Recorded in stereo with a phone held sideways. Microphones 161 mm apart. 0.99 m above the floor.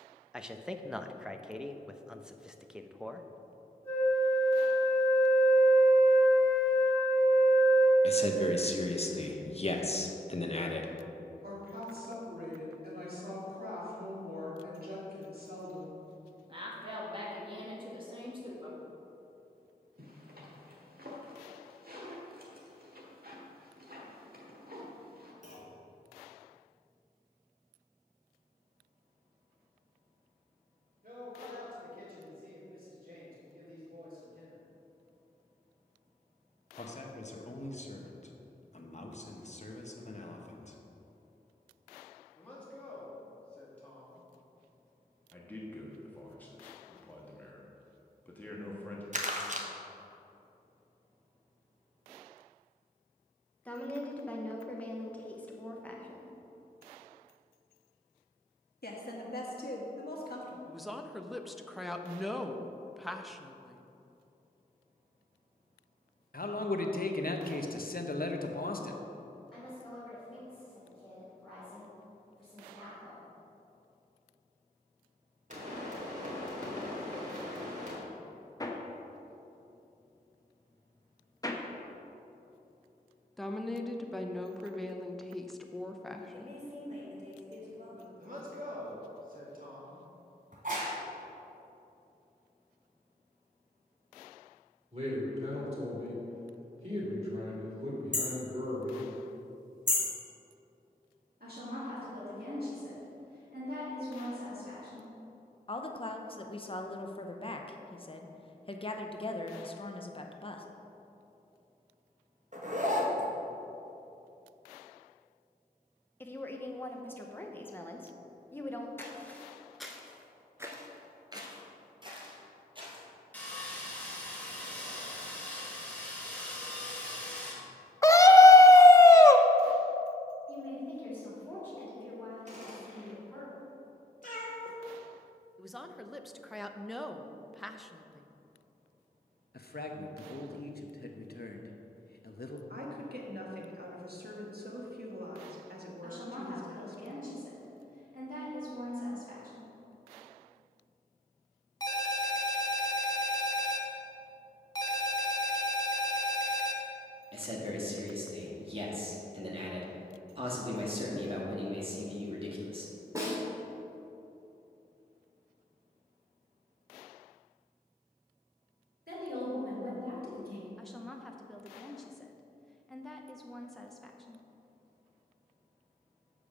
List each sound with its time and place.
0.3 s a man speaking: 5° right (ahead or behind), 0.5 m
3.8 s a flute: 10° left (ahead or behind), 2 m
8.0 s a man speaking: 40° left (ahead or behind), 0.7 m
11.4 s a woman speaking: 70° right (ahead or behind), 2.5 m
16.5 s a woman speaking: 30° right (ahead or behind), 1.5 m
20.0 s a zipper: 65° right (ahead or behind), 1.3 m
25.4 s a clunk: 55° right (ahead or behind), 2.5 m
31.0 s a man speaking: 60° right (ahead or behind), 2.5 m
36.8 s a man speaking: 45° left (ahead or behind), 0.9 m
42.4 s a man speaking: 10° left (ahead or behind), 2.5 m
45.3 s a man speaking: 10° left (ahead or behind), 1.2 m
49.1 s crumpling: 50° right (ahead or behind), 0.9 m
53.6 s a woman speaking: 10° left (ahead or behind), 1.0 m
58.8 s a woman speaking: 75° left (ahead or behind), 1.3 m
60.7 s a woman speaking: centre (ahead or behind), 0.5 m
66.3 s a man speaking: 65° left (ahead or behind), 0.7 m
69.5 s a woman speaking: centre (ahead or behind), 2.5 m
75.5 s a pop: 50° right (ahead or behind), 2.5 m
78.6 s hammering: 25° left (ahead or behind), 0.7 m
83.4 s a woman speaking: centre (ahead or behind), 0.6 m
86.3 s a woman speaking: 45° right (ahead or behind), 2.5 m
88.2 s a man speaking: 60° right (ahead or behind), 2 m
90.5 s a crack: 60° right (ahead or behind), 1.8 m
94.9 s a man speaking: 40° right (ahead or behind), 2 m
98.1 s hammering: 50° right (ahead or behind), 2.5 m
101.4 s a woman speaking: 75° right (ahead or behind), 2 m
105.7 s a woman speaking: 35° left (ahead or behind), 0.6 m
112.5 s a zipper: 50° right (ahead or behind), 0.9 m
116.2 s a woman speaking: 10° left (ahead or behind), 0.7 m
119.0 s footsteps: 15° left (ahead or behind), 1.2 m; by 123.0 s 30° right (ahead or behind), 2.0 m
123.3 s sawing: 10° left (ahead or behind), 1.4 m
128.0 s a scream: 20° left (ahead or behind), 0.5 m
130.5 s a woman speaking: 10° left (ahead or behind), 2.5 m
132.5 s a gunshot: 50° right (ahead or behind), 1.6 m
134.2 s a cat meowing: 55° left (ahead or behind), 1.4 m
135.6 s a woman speaking: centre (ahead or behind), 0.5 m
139.5 s a man speaking: 75° left (ahead or behind), 0.8 m
142.7 s a woman speaking: 80° right, 1.3 m
146.0 s a woman speaking: 60° right (ahead or behind), 2.5 m
151.8 s a ringtone: 25° left (ahead or behind), 1.0 m
157.3 s a man speaking: 35° right (ahead or behind), 1.5 m
163.2 s a snare drum: 20° right (ahead or behind), 1.9 m
169.1 s a woman speaking: 70° right (ahead or behind), 2.5 m
170.8 s a woman speaking: centre (ahead or behind), 0.5 m